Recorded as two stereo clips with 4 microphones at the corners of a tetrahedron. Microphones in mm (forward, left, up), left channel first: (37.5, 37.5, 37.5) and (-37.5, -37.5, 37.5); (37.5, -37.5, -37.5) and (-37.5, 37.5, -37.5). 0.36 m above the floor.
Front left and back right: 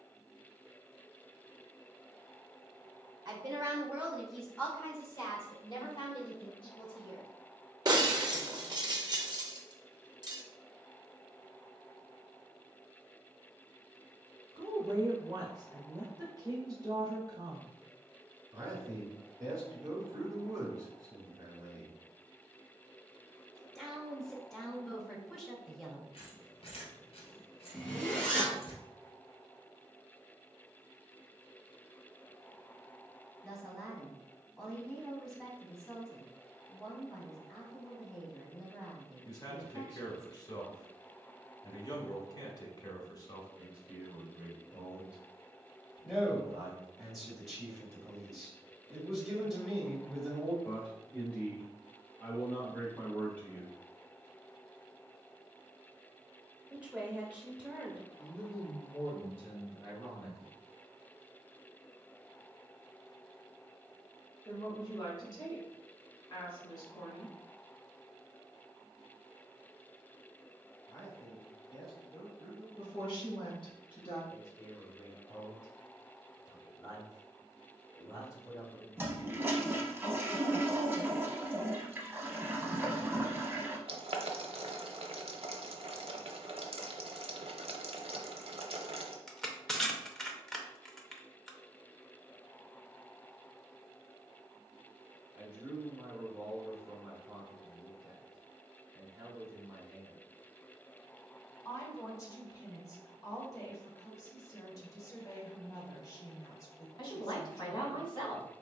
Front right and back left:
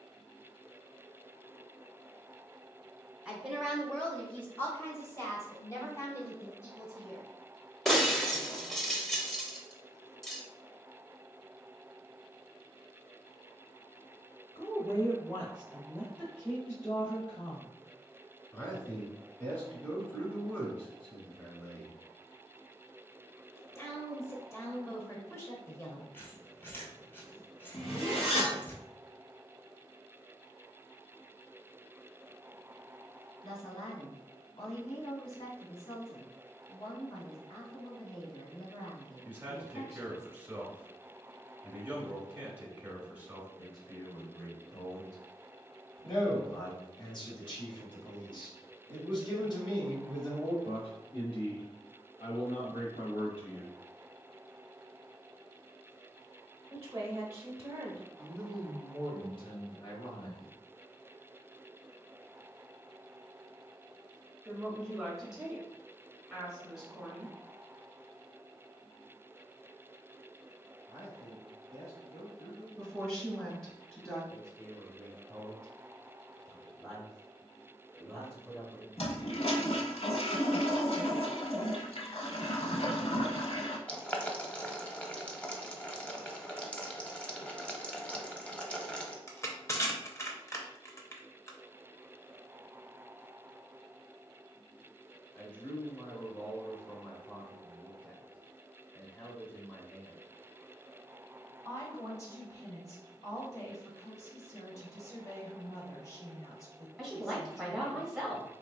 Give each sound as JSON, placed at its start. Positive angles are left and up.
{"t": 3.2, "sound": "a woman speaking", "azimuth_deg": -145, "distance_m": 1.0}
{"t": 7.8, "sound": "breaking glass", "azimuth_deg": -135, "distance_m": 0.7}
{"t": 14.6, "sound": "a woman speaking", "azimuth_deg": -100, "distance_m": 1.0}
{"t": 18.5, "sound": "a man speaking", "azimuth_deg": -105, "distance_m": 1.7}
{"t": 23.6, "sound": "a woman speaking", "azimuth_deg": -40, "distance_m": 0.9}
{"t": 26.1, "sound": "a squeak", "azimuth_deg": 25, "distance_m": 1.2}
{"t": 27.7, "sound": "a zipper", "azimuth_deg": -35, "distance_m": 1.7}
{"t": 33.4, "sound": "a woman speaking", "azimuth_deg": -35, "distance_m": 1.9}
{"t": 39.2, "sound": "a man speaking", "azimuth_deg": 70, "distance_m": 1.1}
{"t": 43.6, "sound": "a man speaking", "azimuth_deg": -70, "distance_m": 1.8}
{"t": 46.0, "sound": "a man speaking", "azimuth_deg": -45, "distance_m": 1.9}
{"t": 50.6, "sound": "a man speaking", "azimuth_deg": -25, "distance_m": 1.2}
{"t": 56.7, "sound": "a woman speaking", "azimuth_deg": 160, "distance_m": 1.1}
{"t": 58.2, "sound": "a man speaking", "azimuth_deg": -20, "distance_m": 2.0}
{"t": 64.5, "sound": "a woman speaking", "azimuth_deg": 50, "distance_m": 1.5}
{"t": 70.9, "sound": "a man speaking", "azimuth_deg": -5, "distance_m": 1.8}
{"t": 72.8, "sound": "a woman speaking", "azimuth_deg": 35, "distance_m": 2.0}
{"t": 74.3, "sound": "a man speaking", "azimuth_deg": 30, "distance_m": 1.3}
{"t": 79.0, "sound": "a toilet flushing", "azimuth_deg": -65, "distance_m": 0.7}
{"t": 83.9, "sound": "boiling", "azimuth_deg": -125, "distance_m": 0.6}
{"t": 89.3, "sound": "crushing", "azimuth_deg": -40, "distance_m": 0.6}
{"t": 95.3, "sound": "a man speaking", "azimuth_deg": -75, "distance_m": 0.9}
{"t": 101.7, "sound": "a woman speaking", "azimuth_deg": 0, "distance_m": 1.2}
{"t": 107.0, "sound": "a woman speaking", "azimuth_deg": 45, "distance_m": 1.4}